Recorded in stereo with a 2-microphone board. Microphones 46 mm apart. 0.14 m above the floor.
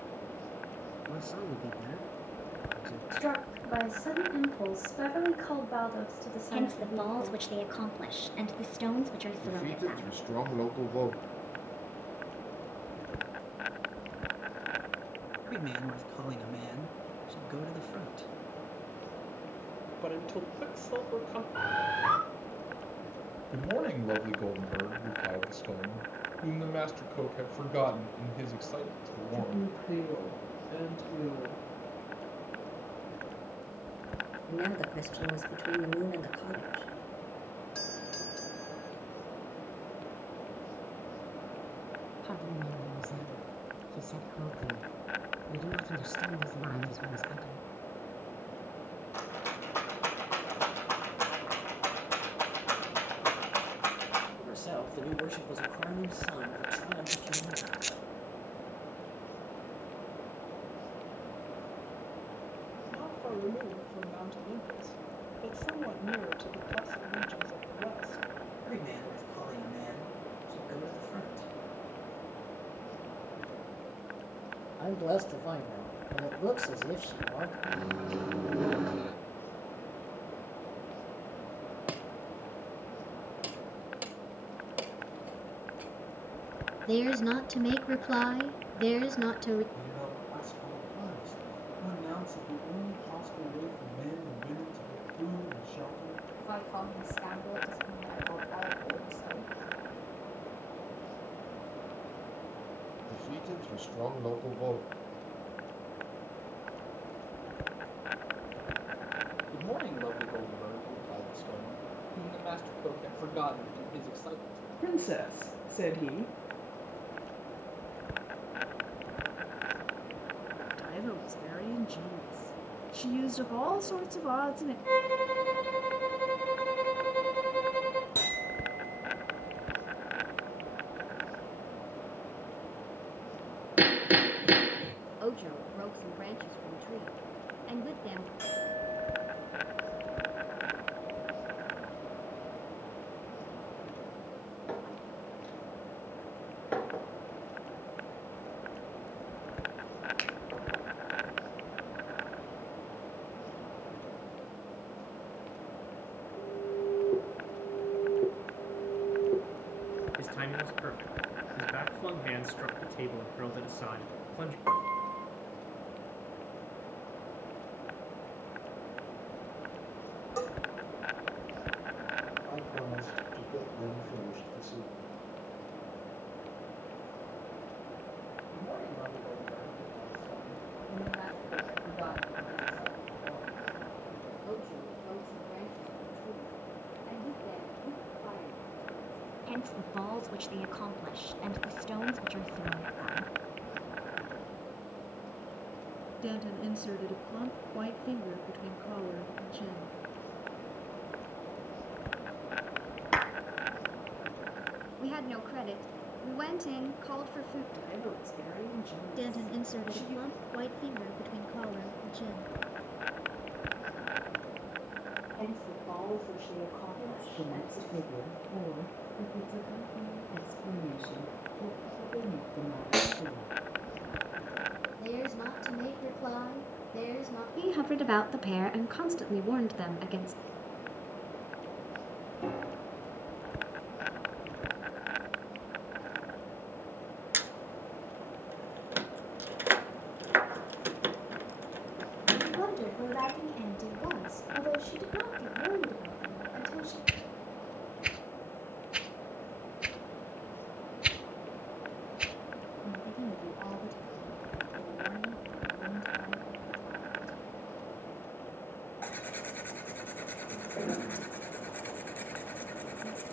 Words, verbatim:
Struck by a sudden impulse, Beverly called Baldos to the side. Hence the balls which they accomplish, and the stones which are thrown at them. Through strong local vote. Every man worth calling a man should go to the front. But until Quicksilver comes... Good morning, lovely golden bird, replied the stone, whom the master cook had forgotten in his excitement to warn. To be pale and ill. Now the question was between the moon and the cottage. Pardon me, mademoiselle, he said coldly. You do not understand his mind as well as I do. For herself, the new worship was a crowning sign of the triumph of humanity. Not far removed from Mount Olympus, but somewhat nearer to the blessed regions of the West. Every man worth calling a man should go to the front. I'm blessed to find her, but it looks as if she won't be. Theirs not to make reply, theirs not to... Re gave out classical replies to announce that the only possible way for men and women to get food and shelter... If I call him a scoundrel, it doesn't mean I vote all for him, so... Defeated through strong local vote. Good morning, lovely golden bird, replied the stone, whom the master cook had forgotten in his excitement. Princess, said he. Diva was very ingenious. She used up all sorts of odds and it. Ojo broke some branches from a tree, and with them... His timing was perfect. His back-flung hand struck the table and hurled it aside, plunging... I promised to get them finished this evening. Good morning, lovely golden bird, replied the stone, whom the master cook had forgotten in his excitement to warm. Ojo broke some branches from the tree, and with them whooped the fire into a position. Hence the balls which they accomplish, and the stones which are thrown at them. Danton inserted a plump, white finger between collar and chin. We had no credit. We went in, called for food. Diva was very ingenious. Danton inserted she... a plump, white finger between collar and chin. Hence the balls which they accomplish. The next figure, or, with its accompanying explanation, will probably make the matter clear. Theirs not to make reply, theirs not... He hovered about the pair and constantly warned them against... He wondered where Raggedy Andy was, although she did not get worried about him until she... I'm thinking of you all the time, with a warning and unhappy twilight.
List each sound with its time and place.
1.1 s a man speaking: 20° left (ahead or behind), 1.5 m
3.1 s a woman speaking: 55° left (ahead or behind), 7.5 m
6.5 s a woman speaking: 15° left (ahead or behind), 2.5 m
9.4 s a man speaking: 45° left (ahead or behind), 2 m
15.4 s a man speaking: 20° right (ahead or behind), 1.1 m
20.0 s a woman speaking: 20° left (ahead or behind), 3.5 m
21.5 s a bird: 40° left (ahead or behind), 9 m
23.5 s a man speaking: 10° left (ahead or behind), 3 m
29.3 s a woman speaking: 65° left (ahead or behind), 5 m
34.5 s a woman speaking: 60° left (ahead or behind), 3 m
37.8 s a doorbell: 20° left (ahead or behind), 2 m
42.2 s a woman speaking: 15° left (ahead or behind), 1.0 m
49.1 s a rattle: 60° left (ahead or behind), 3 m
54.4 s a man speaking: 45° left (ahead or behind), 4 m
57.1 s a camera shutter: 5° left (ahead or behind), 0.6 m
62.9 s a woman speaking: 15° left (ahead or behind), 3 m
68.6 s a man speaking: 55° left (ahead or behind), 5.5 m
74.8 s a man speaking: 55° left (ahead or behind), 4.5 m
77.6 s a microwave: 15° right (ahead or behind), 1.1 m
81.9 s chopping: 35° right (ahead or behind), 1.6 m
86.9 s a woman speaking: 5° left (ahead or behind), 1.6 m
89.7 s a man speaking: 25° left (ahead or behind), 4.5 m
96.4 s a woman speaking: 65° left (ahead or behind), 4.5 m
103.1 s a man speaking: 15° left (ahead or behind), 3 m
109.5 s a man speaking: 40° left (ahead or behind), 3.5 m
114.8 s a woman speaking: 35° left (ahead or behind), 2.0 m
120.8 s a woman speaking: 20° left (ahead or behind), 1.2 m
124.8 s a violin: 35° left (ahead or behind), 1.9 m
128.2 s a clink: 60° left (ahead or behind), 2.5 m
133.8 s hammering: 35° right (ahead or behind), 1.6 m
135.2 s a woman speaking: 35° right (ahead or behind), 1.4 m
138.4 s a clink: 55° left (ahead or behind), 5 m
144.7 s a clink: 30° left (ahead or behind), 1.6 m
150.2 s a finger snap: 30° left (ahead or behind), 1.2 m
156.4 s an alarm: 60° left (ahead or behind), 3.5 m
160.2 s a man speaking: 45° left (ahead or behind), 2 m
164.7 s a piano: 65° right (ahead or behind), 1.2 m
170.4 s a bell: 65° left (ahead or behind), 4.5 m
172.5 s a man speaking: 60° left (ahead or behind), 7 m
178.5 s a man speaking: 40° left (ahead or behind), 8.5 m
184.4 s a woman speaking: 70° left (ahead or behind), 4.5 m
189.5 s a woman speaking: 20° right (ahead or behind), 1.1 m
196.2 s a woman speaking: 25° right (ahead or behind), 1.9 m
203.1 s a clap: 15° left (ahead or behind), 3 m
205.0 s a woman speaking: 15° right (ahead or behind), 1.3 m
207.7 s a woman speaking: 55° left (ahead or behind), 3 m
209.2 s a woman speaking: 20° left (ahead or behind), 1.4 m
215.3 s a woman speaking: 40° left (ahead or behind), 7 m
217.0 s a woman speaking: 30° left (ahead or behind), 6 m
222.9 s a snare drum: 5° left (ahead or behind), 1.7 m
225.0 s a woman speaking: 75° left (ahead or behind), 6.5 m
227.6 s a woman speaking: 20° right (ahead or behind), 1.5 m
232.4 s a piano: 20° left (ahead or behind), 3 m
237.3 s a squeak: 50° right (ahead or behind), 0.5 m
242.4 s a woman speaking: 50° left (ahead or behind), 5 m
247.1 s a whoosh: 20° right (ahead or behind), 0.7 m
252.8 s a woman speaking: 70° left (ahead or behind), 3 m
259.0 s tearing paper: 45° left (ahead or behind), 1.2 m